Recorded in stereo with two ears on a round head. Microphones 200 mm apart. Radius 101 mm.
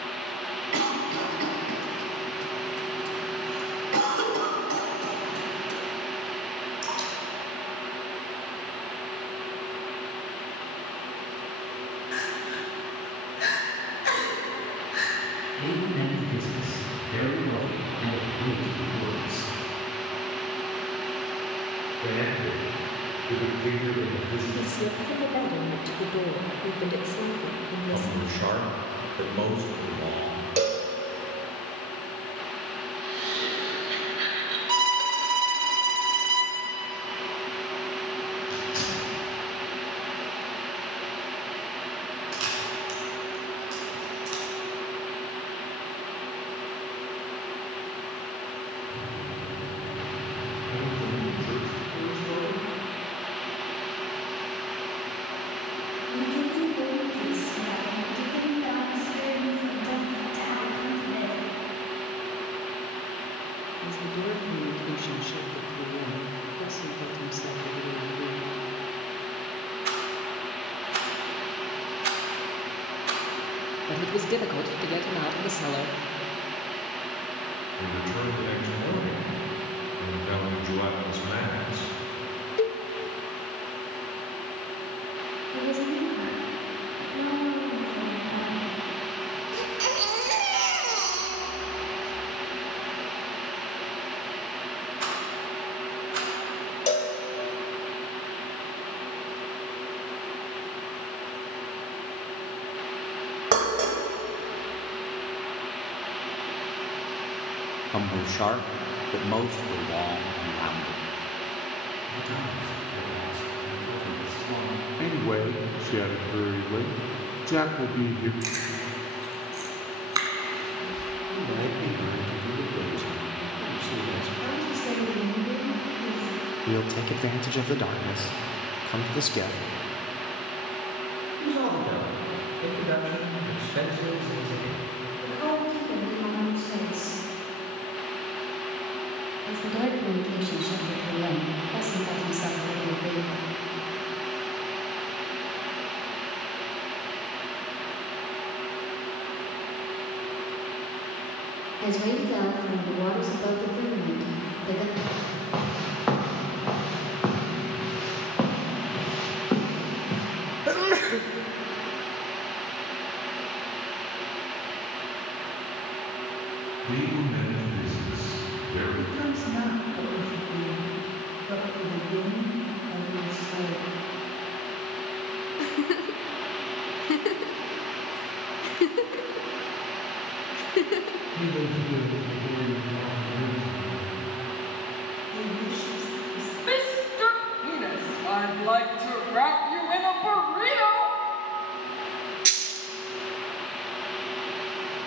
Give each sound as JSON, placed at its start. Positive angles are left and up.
{"t": 0.7, "sound": "a cough", "side_deg": -70, "distance_m": 2.0}
{"t": 6.8, "sound": "dripping", "side_deg": -20, "distance_m": 1.9}
{"t": 12.1, "sound": "crying", "side_deg": 50, "distance_m": 1.7}
{"t": 15.6, "sound": "a man speaking", "side_deg": 45, "distance_m": 4.5}
{"t": 22.0, "sound": "a man speaking", "side_deg": 15, "distance_m": 1.9}
{"t": 24.6, "sound": "a woman speaking", "side_deg": 45, "distance_m": 1.0}
{"t": 27.9, "sound": "a man speaking", "side_deg": -45, "distance_m": 1.8}
{"t": 30.6, "sound": "a cowbell", "side_deg": -30, "distance_m": 1.5}
{"t": 33.0, "sound": "laughter", "side_deg": -70, "distance_m": 2.5}
{"t": 34.7, "sound": "a violin", "side_deg": -20, "distance_m": 1.0}
{"t": 38.5, "sound": "tearing paper", "side_deg": 40, "distance_m": 4.5}
{"t": 42.3, "sound": "a camera shutter", "side_deg": -85, "distance_m": 3.0}
{"t": 48.9, "sound": "a microwave", "side_deg": -35, "distance_m": 2.0}
{"t": 50.7, "sound": "a man speaking", "side_deg": 30, "distance_m": 1.6}
{"t": 56.1, "sound": "a woman speaking", "side_deg": 25, "distance_m": 3.5}
{"t": 58.1, "sound": "a woman speaking", "side_deg": 35, "distance_m": 4.5}
{"t": 63.8, "sound": "a woman speaking", "side_deg": 45, "distance_m": 1.0}
{"t": 69.8, "sound": "a rattle", "side_deg": -50, "distance_m": 1.6}
{"t": 73.9, "sound": "a man speaking", "side_deg": 20, "distance_m": 0.7}
{"t": 77.8, "sound": "a man speaking", "side_deg": 55, "distance_m": 2.0}
{"t": 82.6, "sound": "a cowbell", "side_deg": 45, "distance_m": 0.7}
{"t": 85.5, "sound": "a woman speaking", "side_deg": -55, "distance_m": 2.5}
{"t": 89.5, "sound": "a baby crying", "side_deg": -55, "distance_m": 1.1}
{"t": 95.0, "sound": "a rattle", "side_deg": -60, "distance_m": 2.5}
{"t": 96.9, "sound": "a cowbell", "side_deg": 35, "distance_m": 1.8}
{"t": 103.5, "sound": "dishes clattering", "side_deg": -30, "distance_m": 1.4}
{"t": 107.9, "sound": "a man speaking", "side_deg": 20, "distance_m": 0.6}
{"t": 112.1, "sound": "a man speaking", "side_deg": -65, "distance_m": 3.0}
{"t": 115.0, "sound": "a man speaking", "side_deg": 15, "distance_m": 0.9}
{"t": 118.4, "sound": "chewing", "side_deg": -15, "distance_m": 1.4}
{"t": 121.3, "sound": "a man speaking", "side_deg": -30, "distance_m": 1.6}
{"t": 124.4, "sound": "a woman speaking", "side_deg": 15, "distance_m": 2.0}
{"t": 126.7, "sound": "a man speaking", "side_deg": 20, "distance_m": 0.6}
{"t": 131.4, "sound": "a man speaking", "side_deg": -50, "distance_m": 1.7}
{"t": 135.2, "sound": "a woman speaking", "side_deg": 10, "distance_m": 3.0}
{"t": 139.5, "sound": "a woman speaking", "side_deg": -5, "distance_m": 2.5}
{"t": 151.8, "sound": "a woman speaking", "side_deg": 20, "distance_m": 2.0}
{"t": 155.0, "sound": "footsteps", "side_deg": -5, "distance_m": 5.0}
{"t": 160.7, "sound": "a sneeze", "side_deg": -10, "distance_m": 0.7}
{"t": 166.8, "sound": "a man speaking", "side_deg": -25, "distance_m": 3.5}
{"t": 169.0, "sound": "a woman speaking", "side_deg": -15, "distance_m": 3.0}
{"t": 175.6, "sound": "a giggle", "side_deg": 60, "distance_m": 0.5}
{"t": 181.3, "sound": "a man speaking", "side_deg": 10, "distance_m": 3.5}
{"t": 185.3, "sound": "a woman speaking", "side_deg": 35, "distance_m": 4.0}
{"t": 186.7, "sound": "a shout", "side_deg": 5, "distance_m": 1.0}
{"t": 192.4, "sound": "a dropped coin", "side_deg": -40, "distance_m": 0.7}